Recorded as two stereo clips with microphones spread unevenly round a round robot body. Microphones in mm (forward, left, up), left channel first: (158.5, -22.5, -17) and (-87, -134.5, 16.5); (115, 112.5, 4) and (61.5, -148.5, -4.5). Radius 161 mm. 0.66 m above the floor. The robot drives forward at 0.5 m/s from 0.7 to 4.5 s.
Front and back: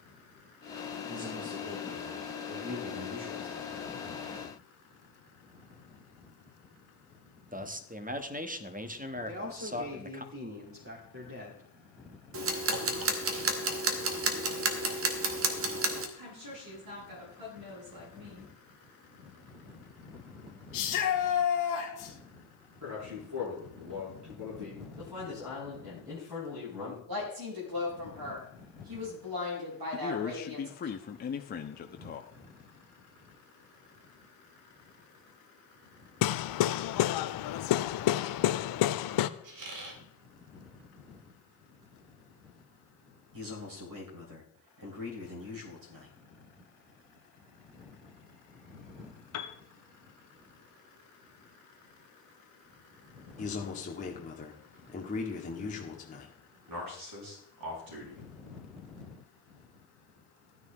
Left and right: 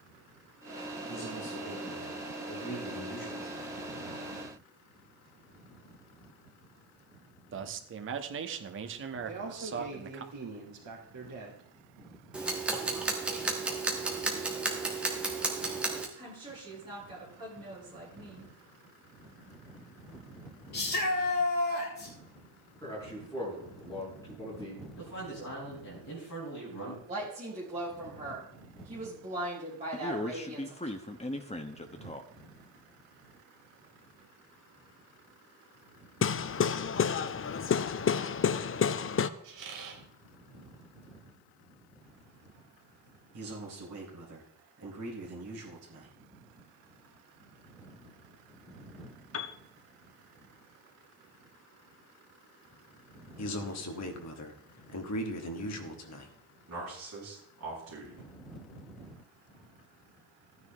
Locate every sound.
1.1 s a man speaking: 125° left, 5 m; by 3.8 s 135° left, 5.5 m
7.5 s a man speaking: 100° right, 1.1 m
9.2 s a man speaking: 115° right, 2.5 m
12.3 s ticking: 175° left, 1.1 m
16.1 s a woman speaking: straight behind, 8 m
20.7 s a shout: 55° left, 1.9 m
22.8 s a man speaking: 160° left, 6.5 m
25.0 s a man speaking: 125° left, 6 m
27.1 s a woman speaking: 175° right, 4 m
29.9 s a man speaking: 20° left, 0.8 m
36.2 s hammering: 35° left, 0.5 m
39.4 s a squeak: 145° right, 1.6 m
43.3 s a man speaking: 150° right, 3.5 m
49.3 s a piano: 45° left, 0.9 m
53.4 s a man speaking: 80° left, 1.5 m
56.7 s a man speaking: 155° right, 5 m